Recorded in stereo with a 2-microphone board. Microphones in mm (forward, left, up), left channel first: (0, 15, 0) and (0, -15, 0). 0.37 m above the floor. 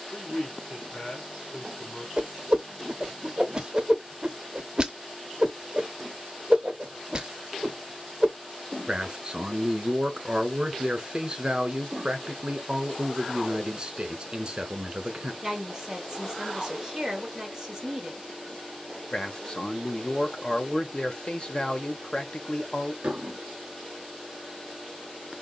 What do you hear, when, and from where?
0.1 s a man speaking: 35° left (ahead or behind), 3 m
2.2 s a whoosh: 35° right (ahead or behind), 0.7 m
8.9 s a man speaking: 35° right (ahead or behind), 1.2 m
15.4 s a woman speaking: 15° right (ahead or behind), 1.5 m
19.1 s a man speaking: 30° left (ahead or behind), 0.9 m
23.0 s dishes clattering: 45° right (ahead or behind), 1.2 m